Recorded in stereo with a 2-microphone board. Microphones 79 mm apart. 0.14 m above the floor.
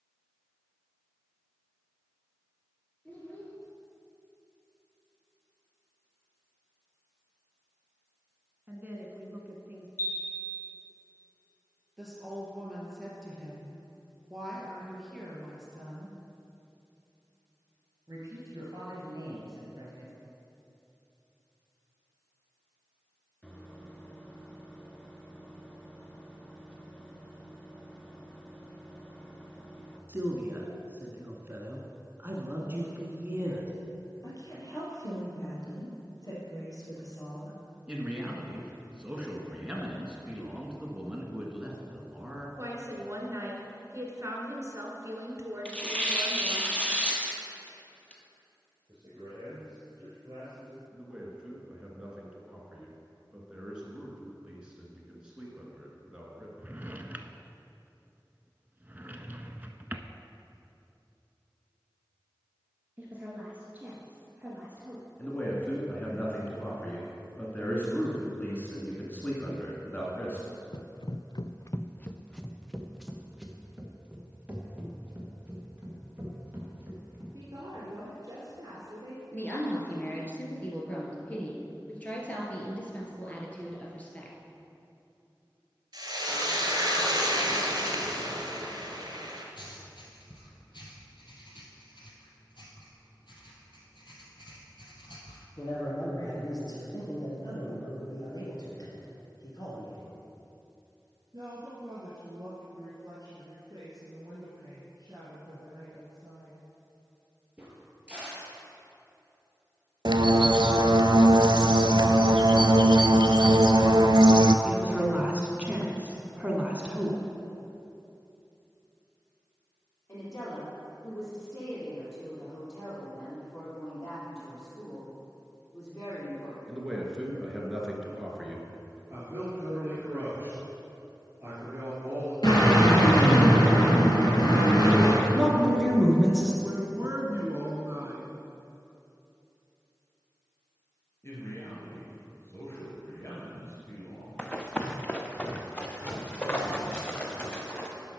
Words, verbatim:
And then if we look at things, this old woman said to him, "Why are you here, my son?" "Repeat your five names," said Redhead. "Sylvia," said the old fellow, "I've loved you for years." "I can't help feeling that," said Grace with a sob. In reality, social preeminence belonged to the woman who had left the large. Twice in one night, he had found himself feeling towards the more. Mister Graham, your glasses? In the way of food, I have nothing to offer you, but there is a roof at least, and you can sleep under it without ripping. It was her last chance, her last hope. In the way of food, I have nothing to offer you, but there is a roof at least, and you can sleep under it without risk. The unhealthy marriage sympathy will grow into pity, which drives out the indispensable attitude of respect. Whenever one man loses his thing, another one will be unanswered. He called me. Now, don't bother to look at the reflection of your face in the window pane, shadowed by the night outside. It's her last chance, her last hope. And Adela, who was to stay a day or two at a hotel with them before going back into her school, was very important. In the way of food, I have nothing to offer you. I'm built to early corruption. I forgot all the What were your movements? Where were you all night? In reality, social preeminence belongs.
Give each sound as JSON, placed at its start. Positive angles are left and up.
{"t": 3.0, "sound": "a child speaking", "side_deg": 25, "distance_m": 1.8}
{"t": 8.7, "sound": "a woman speaking", "side_deg": -25, "distance_m": 1.1}
{"t": 10.0, "sound": "a chime", "side_deg": 30, "distance_m": 1.8}
{"t": 12.0, "sound": "a woman speaking", "side_deg": 0, "distance_m": 3.0}
{"t": 18.1, "sound": "a man speaking", "side_deg": -45, "distance_m": 3.0}
{"t": 23.4, "sound": "a microwave", "side_deg": 15, "distance_m": 1.2}
{"t": 30.1, "sound": "a man speaking", "side_deg": -25, "distance_m": 1.1}
{"t": 34.2, "sound": "a woman speaking", "side_deg": 50, "distance_m": 3.5}
{"t": 37.9, "sound": "a man speaking", "side_deg": -15, "distance_m": 1.6}
{"t": 42.6, "sound": "a woman speaking", "side_deg": -35, "distance_m": 1.5}
{"t": 45.6, "sound": "tearing paper", "side_deg": 15, "distance_m": 1.0}
{"t": 48.9, "sound": "a man speaking", "side_deg": -45, "distance_m": 2.5}
{"t": 50.9, "sound": "a man speaking", "side_deg": -10, "distance_m": 2.0}
{"t": 56.6, "sound": "a drawer", "side_deg": -25, "distance_m": 0.5}
{"t": 63.0, "sound": "a woman speaking", "side_deg": -20, "distance_m": 1.8}
{"t": 65.2, "sound": "a man speaking", "side_deg": 20, "distance_m": 1.6}
{"t": 70.7, "sound": "running footsteps", "side_deg": 75, "distance_m": 0.7}
{"t": 77.3, "sound": "a woman speaking", "side_deg": -40, "distance_m": 2.0}
{"t": 79.3, "sound": "a woman speaking", "side_deg": 20, "distance_m": 2.0}
{"t": 85.9, "sound": "frying", "side_deg": -55, "distance_m": 1.5}
{"t": 89.6, "sound": "writing", "side_deg": 75, "distance_m": 1.7}
{"t": 95.6, "sound": "a man speaking", "side_deg": 55, "distance_m": 3.0}
{"t": 101.3, "sound": "a woman speaking", "side_deg": -50, "distance_m": 3.0}
{"t": 107.6, "sound": "a crack", "side_deg": -15, "distance_m": 2.5}
{"t": 110.0, "sound": "a bird", "side_deg": -65, "distance_m": 0.5}
{"t": 114.7, "sound": "a woman speaking", "side_deg": -15, "distance_m": 1.4}
{"t": 120.1, "sound": "a woman speaking", "side_deg": 45, "distance_m": 3.5}
{"t": 126.7, "sound": "a man speaking", "side_deg": -5, "distance_m": 1.8}
{"t": 129.1, "sound": "a man speaking", "side_deg": -30, "distance_m": 3.0}
{"t": 132.4, "sound": "a drill", "side_deg": 55, "distance_m": 2.5}
{"t": 135.2, "sound": "a woman speaking", "side_deg": 5, "distance_m": 2.5}
{"t": 136.6, "sound": "a man speaking", "side_deg": -35, "distance_m": 1.7}
{"t": 141.2, "sound": "a man speaking", "side_deg": 35, "distance_m": 3.0}
{"t": 144.4, "sound": "running footsteps", "side_deg": 10, "distance_m": 0.8}